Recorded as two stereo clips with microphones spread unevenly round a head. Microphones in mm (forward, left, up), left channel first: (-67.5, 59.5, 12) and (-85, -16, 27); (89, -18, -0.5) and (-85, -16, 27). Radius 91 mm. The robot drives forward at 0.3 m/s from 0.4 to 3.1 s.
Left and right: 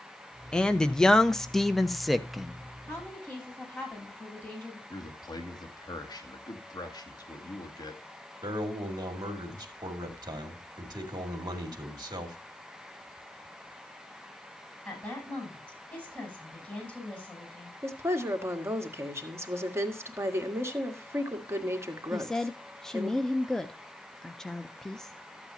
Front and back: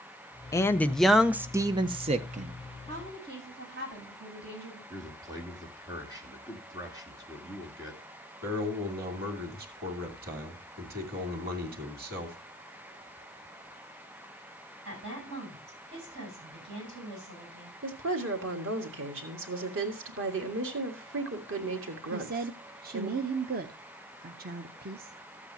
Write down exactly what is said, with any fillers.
And did young Stephen sicken? How many cases have happened through the danger? Here's a plague with a parish and a good thrashing to what you will get. Beryl will now murder this poor reptile and take all the money to himself. At that moment, his cousin began to whistle again. His pleasure upon those occasions was evinced by the emission of frequent good-natured grunts. He said she made him good, our child of peace.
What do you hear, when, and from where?
0.5 s a man speaking: 35° left, 0.6 m; by 2.5 s 155° left, 0.7 m
2.9 s a woman speaking: 140° left, 8 m
4.9 s a man speaking: 105° left, 2 m
8.4 s a man speaking: 140° right, 2.5 m
14.8 s a woman speaking: 150° left, 9 m
17.8 s a woman speaking: 165° right, 1.8 m
22.1 s a woman speaking: 150° left, 0.7 m